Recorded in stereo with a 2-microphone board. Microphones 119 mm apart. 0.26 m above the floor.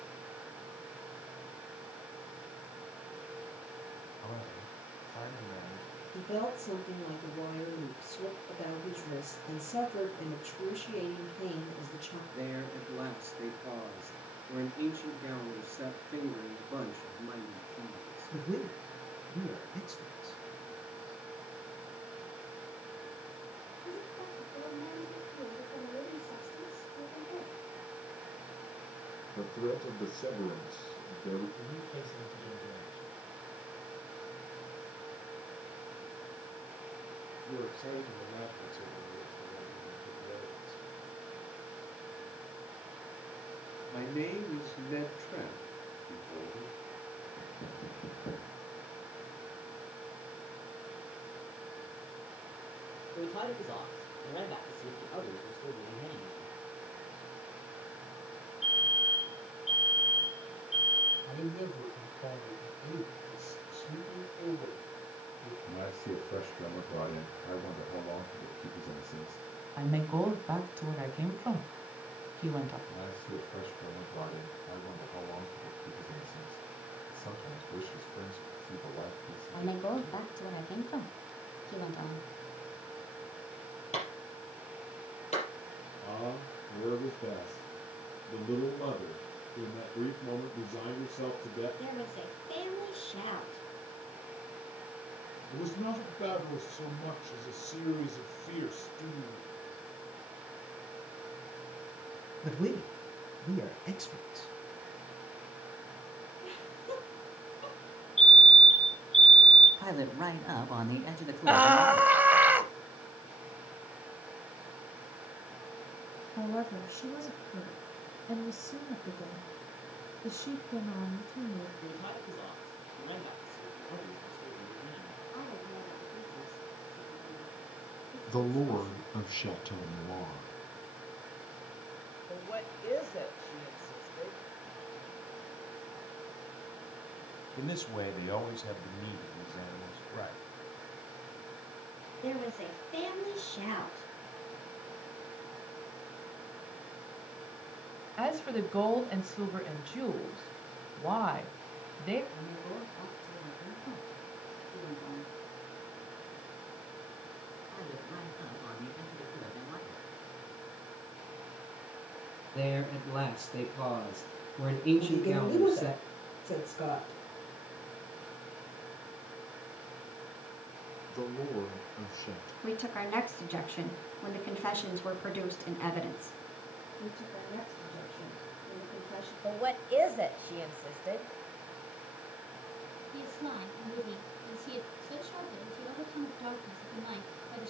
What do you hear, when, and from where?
4.2 s a man speaking: 50° left (ahead or behind), 1.5 m; by 6.0 s 25° left (ahead or behind), 1.8 m
6.1 s a woman speaking: 75° left (ahead or behind), 6 m
12.3 s a man speaking: 20° right (ahead or behind), 3 m
18.3 s a man speaking: 10° left (ahead or behind), 3 m
23.8 s a woman speaking: 45° left (ahead or behind), 6 m
29.4 s a man speaking: 40° left (ahead or behind), 3.5 m
31.6 s a man speaking: 40° left (ahead or behind), 4 m
37.5 s a man speaking: 40° left (ahead or behind), 4 m
43.9 s a man speaking: 25° left (ahead or behind), 4 m
47.4 s knocking: 80° left, 6 m
53.1 s a man speaking: 50° left (ahead or behind), 7 m
58.6 s a fire alarm: 60° left (ahead or behind), 4 m
61.2 s a man speaking: 80° left, 7.5 m
65.7 s a man speaking: 75° left (ahead or behind), 4.5 m
69.8 s a woman speaking: 15° right (ahead or behind), 2 m
72.9 s a man speaking: 45° left (ahead or behind), 7.5 m
79.5 s a woman speaking: 40° left (ahead or behind), 1.5 m
83.9 s a clap: 80° left, 5 m
86.0 s a man speaking: 60° left (ahead or behind), 3.5 m
91.8 s a woman speaking: 50° left (ahead or behind), 3.5 m
95.5 s a man speaking: 75° left (ahead or behind), 4.5 m
102.4 s a man speaking: 5° right (ahead or behind), 1.4 m
106.4 s laughter: 75° left (ahead or behind), 4.5 m
108.2 s a fire alarm: 65° left (ahead or behind), 6 m
109.8 s a man speaking: 30° right (ahead or behind), 1.3 m
111.5 s a scream: 15° right (ahead or behind), 1.0 m
116.4 s a woman speaking: 25° left (ahead or behind), 3 m
121.8 s a man speaking: 55° left (ahead or behind), 4 m
125.3 s a woman speaking: 35° left (ahead or behind), 2.5 m
128.3 s a man speaking: 40° left (ahead or behind), 1.8 m
132.3 s a woman speaking: 20° left (ahead or behind), 1.0 m
137.6 s a man speaking: 40° left (ahead or behind), 1.3 m
142.2 s a woman speaking: 75° left (ahead or behind), 4 m
148.2 s a woman speaking: 10° right (ahead or behind), 1.6 m
152.3 s a woman speaking: 40° left (ahead or behind), 3 m
157.7 s a man speaking: 5° right (ahead or behind), 2 m
162.6 s a man speaking: 10° left (ahead or behind), 2 m
165.0 s a woman speaking: 60° left (ahead or behind), 5 m
171.1 s a man speaking: 30° left (ahead or behind), 2.5 m
172.6 s a woman speaking: 15° left (ahead or behind), 2.5 m
177.0 s a woman speaking: 65° left (ahead or behind), 4 m
179.4 s a woman speaking: 15° right (ahead or behind), 1.1 m
183.1 s a woman speaking: 45° right (ahead or behind), 2 m